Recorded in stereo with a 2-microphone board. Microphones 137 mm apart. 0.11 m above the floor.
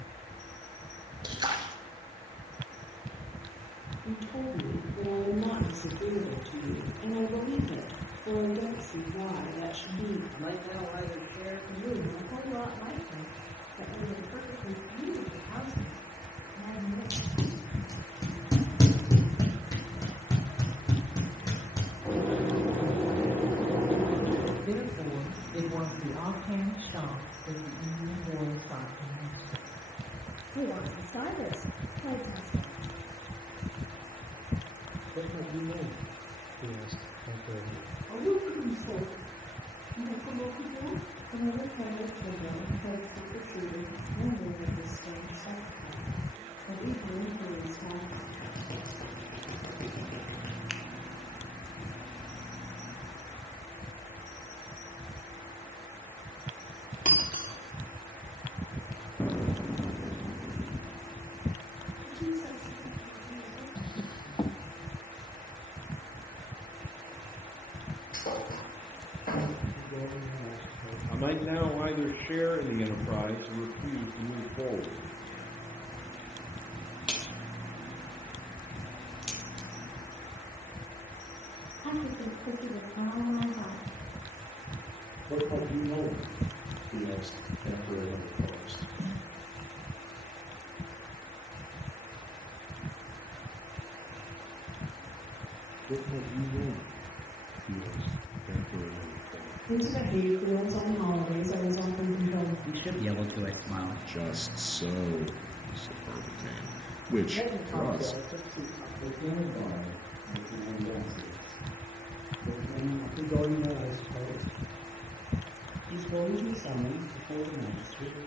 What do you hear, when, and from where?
1.2 s a splash: 30° right (ahead or behind), 2 m
4.0 s a woman speaking: 50° left (ahead or behind), 3 m
10.3 s a man speaking: 15° left (ahead or behind), 4.5 m
11.7 s a woman speaking: 20° left (ahead or behind), 7 m
17.1 s tape being pulled: 25° left (ahead or behind), 5.5 m
22.1 s boiling: 10° left (ahead or behind), 4.5 m
24.6 s a woman speaking: 10° right (ahead or behind), 5 m
30.5 s a woman speaking: 45° left (ahead or behind), 2.5 m
35.1 s a man speaking: 30° right (ahead or behind), 2 m
38.1 s a man speaking: 25° left (ahead or behind), 7.5 m
41.3 s a woman speaking: 50° left (ahead or behind), 3.5 m
48.1 s a clap: 70° left (ahead or behind), 5 m
50.7 s a finger snap: 5° right (ahead or behind), 1.1 m
57.0 s breaking glass: 65° left (ahead or behind), 3 m
59.2 s an explosion: 15° left (ahead or behind), 2 m
62.0 s a woman speaking: 5° right (ahead or behind), 9.5 m
63.8 s a drawer: 30° left (ahead or behind), 0.8 m
68.1 s a thud: 80° left, 5.5 m
69.8 s a man speaking: 45° left (ahead or behind), 3 m
71.1 s a man speaking: 10° left (ahead or behind), 2 m
77.1 s a crack: 5° right (ahead or behind), 3 m
81.8 s a woman speaking: 55° left (ahead or behind), 4 m
85.3 s a man speaking: 30° left (ahead or behind), 9 m
89.0 s a snare drum: 50° right (ahead or behind), 3 m
95.9 s a man speaking: 10° right (ahead or behind), 1.3 m
99.7 s a woman speaking: 50° left (ahead or behind), 6 m
102.7 s a man speaking: 10° right (ahead or behind), 1.6 m
104.1 s a man speaking: 5° left (ahead or behind), 1.3 m
107.3 s a man speaking: 10° left (ahead or behind), 7 m
109.0 s a man speaking: 75° left (ahead or behind), 7.5 m
113.2 s a man speaking: 20° left (ahead or behind), 3.5 m
115.9 s a woman speaking: 55° right (ahead or behind), 3 m